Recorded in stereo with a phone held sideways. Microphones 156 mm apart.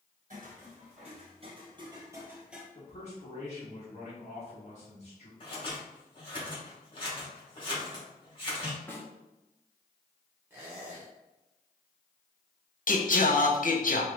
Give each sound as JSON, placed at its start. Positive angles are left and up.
{"t": 0.3, "sound": "footsteps", "side_deg": -60, "distance_m": 1.9}
{"t": 2.8, "sound": "a man speaking", "side_deg": 45, "distance_m": 1.3}
{"t": 5.4, "sound": "scissors", "side_deg": 35, "distance_m": 1.9}
{"t": 8.9, "sound": "a snare drum", "side_deg": 15, "distance_m": 0.9}
{"t": 10.5, "sound": "a squeak", "side_deg": -15, "distance_m": 1.4}
{"t": 12.9, "sound": "singing", "side_deg": 60, "distance_m": 0.6}